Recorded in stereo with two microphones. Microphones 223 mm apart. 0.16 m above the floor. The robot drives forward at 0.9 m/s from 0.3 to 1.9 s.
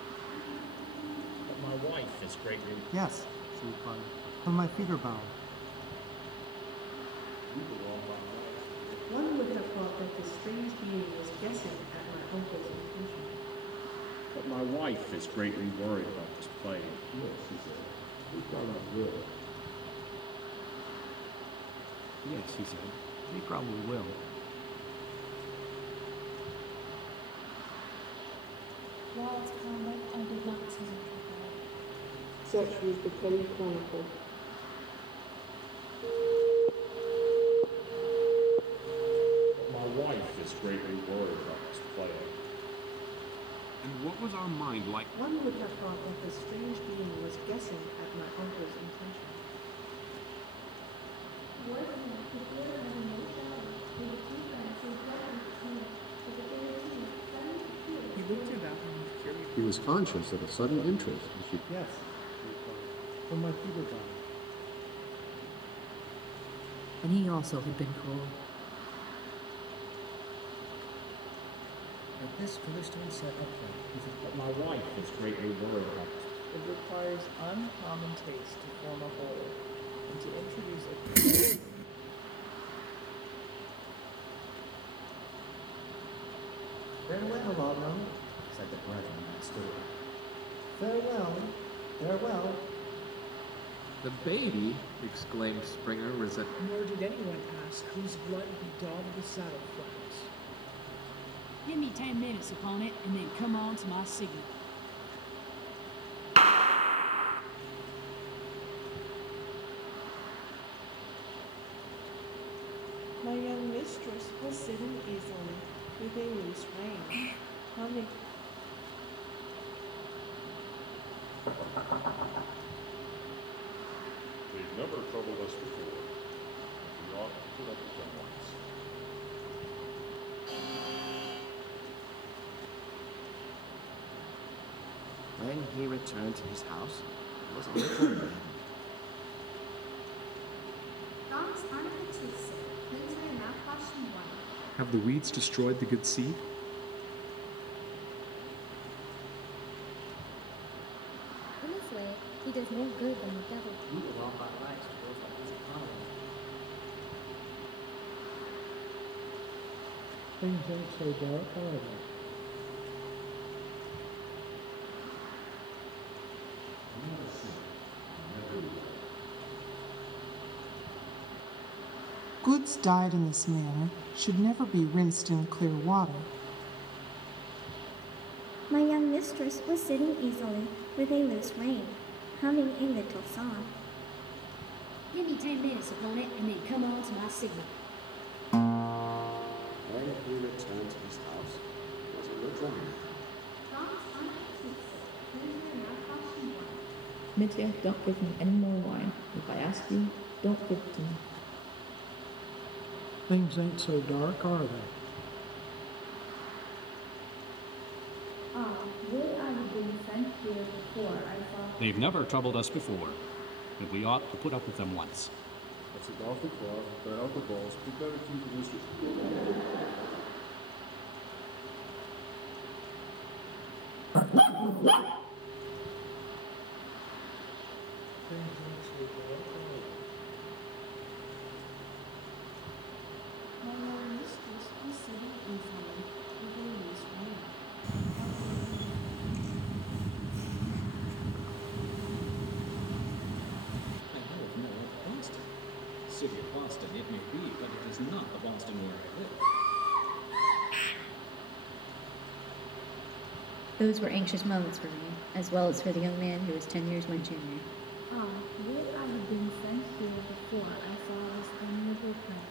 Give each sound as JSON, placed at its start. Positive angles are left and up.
{"t": 1.5, "sound": "a man speaking", "side_deg": 65, "distance_m": 4.0}
{"t": 2.9, "sound": "a man speaking", "side_deg": -15, "distance_m": 1.2}
{"t": 7.5, "sound": "a man speaking", "side_deg": -35, "distance_m": 8.5}
{"t": 9.1, "sound": "a woman speaking", "side_deg": -50, "distance_m": 9.5}
{"t": 14.3, "sound": "a man speaking", "side_deg": 0, "distance_m": 2.5}
{"t": 17.1, "sound": "a man speaking", "side_deg": 35, "distance_m": 5.0}
{"t": 22.2, "sound": "a man speaking", "side_deg": 5, "distance_m": 1.1}
{"t": 29.1, "sound": "a woman speaking", "side_deg": -30, "distance_m": 5.0}
{"t": 32.5, "sound": "a woman speaking", "side_deg": -30, "distance_m": 4.0}
{"t": 36.0, "sound": "an alarm", "side_deg": -25, "distance_m": 0.7}
{"t": 39.6, "sound": "a man speaking", "side_deg": -40, "distance_m": 5.5}
{"t": 43.8, "sound": "a man speaking", "side_deg": -5, "distance_m": 1.1}
{"t": 45.1, "sound": "a woman speaking", "side_deg": -70, "distance_m": 5.5}
{"t": 51.6, "sound": "a woman speaking", "side_deg": -70, "distance_m": 7.5}
{"t": 58.1, "sound": "a woman speaking", "side_deg": -55, "distance_m": 3.0}
{"t": 59.6, "sound": "a man speaking", "side_deg": 20, "distance_m": 2.0}
{"t": 61.7, "sound": "a man speaking", "side_deg": 10, "distance_m": 3.0}
{"t": 67.0, "sound": "a woman speaking", "side_deg": 0, "distance_m": 1.9}
{"t": 72.2, "sound": "a man speaking", "side_deg": 45, "distance_m": 2.5}
{"t": 74.2, "sound": "a man speaking", "side_deg": -70, "distance_m": 4.0}
{"t": 76.5, "sound": "a woman speaking", "side_deg": -20, "distance_m": 3.5}
{"t": 81.1, "sound": "a zipper", "side_deg": -60, "distance_m": 0.5}
{"t": 87.1, "sound": "a man speaking", "side_deg": 15, "distance_m": 8.0}
{"t": 94.0, "sound": "a man speaking", "side_deg": 15, "distance_m": 1.9}
{"t": 96.6, "sound": "a woman speaking", "side_deg": -5, "distance_m": 3.0}
{"t": 101.7, "sound": "a woman speaking", "side_deg": 30, "distance_m": 1.1}
{"t": 106.4, "sound": "a gunshot", "side_deg": -30, "distance_m": 1.2}
{"t": 113.2, "sound": "a woman speaking", "side_deg": 0, "distance_m": 4.5}
{"t": 117.1, "sound": "whispering", "side_deg": 35, "distance_m": 1.8}
{"t": 121.5, "sound": "knocking", "side_deg": 40, "distance_m": 7.5}
{"t": 124.5, "sound": "a man speaking", "side_deg": -5, "distance_m": 5.0}
{"t": 130.5, "sound": "a buzzer", "side_deg": -75, "distance_m": 4.0}
{"t": 135.4, "sound": "a man speaking", "side_deg": -5, "distance_m": 1.3}
{"t": 137.8, "sound": "a cough", "side_deg": 45, "distance_m": 5.5}
{"t": 141.3, "sound": "a woman speaking", "side_deg": -75, "distance_m": 8.5}
{"t": 144.8, "sound": "a man speaking", "side_deg": -45, "distance_m": 1.4}
{"t": 151.6, "sound": "a woman speaking", "side_deg": 15, "distance_m": 2.5}
{"t": 153.9, "sound": "a man speaking", "side_deg": -75, "distance_m": 6.5}
{"t": 160.4, "sound": "a man speaking", "side_deg": -30, "distance_m": 2.0}
{"t": 166.9, "sound": "a man speaking", "side_deg": -40, "distance_m": 7.5}
{"t": 172.4, "sound": "a woman speaking", "side_deg": -20, "distance_m": 1.1}
{"t": 178.7, "sound": "a woman speaking", "side_deg": -15, "distance_m": 3.0}
{"t": 185.1, "sound": "a woman speaking", "side_deg": -45, "distance_m": 4.0}
{"t": 188.5, "sound": "a guitar", "side_deg": 10, "distance_m": 1.5}
{"t": 189.9, "sound": "a man speaking", "side_deg": -45, "distance_m": 6.5}
{"t": 193.7, "sound": "a woman speaking", "side_deg": -70, "distance_m": 6.5}
{"t": 197.4, "sound": "a woman speaking", "side_deg": 30, "distance_m": 3.0}
{"t": 203.3, "sound": "a man speaking", "side_deg": 20, "distance_m": 1.5}
{"t": 208.5, "sound": "a woman speaking", "side_deg": 5, "distance_m": 7.5}
{"t": 211.8, "sound": "a man speaking", "side_deg": 25, "distance_m": 1.2}
{"t": 215.9, "sound": "a man speaking", "side_deg": 10, "distance_m": 5.0}
{"t": 218.9, "sound": "laughter", "side_deg": -80, "distance_m": 7.0}
{"t": 224.2, "sound": "a dog barking", "side_deg": 80, "distance_m": 1.8}
{"t": 228.3, "sound": "a man speaking", "side_deg": 50, "distance_m": 6.0}
{"t": 233.6, "sound": "a woman speaking", "side_deg": -30, "distance_m": 5.5}
{"t": 237.8, "sound": "a camera shutter", "side_deg": -10, "distance_m": 1.6}
{"t": 244.1, "sound": "a man speaking", "side_deg": 60, "distance_m": 5.0}
{"t": 249.4, "sound": "a scream", "side_deg": 25, "distance_m": 7.0}
{"t": 250.7, "sound": "a bird", "side_deg": 35, "distance_m": 1.7}
{"t": 253.8, "sound": "a woman speaking", "side_deg": -5, "distance_m": 2.5}
{"t": 258.1, "sound": "a woman speaking", "side_deg": 55, "distance_m": 6.0}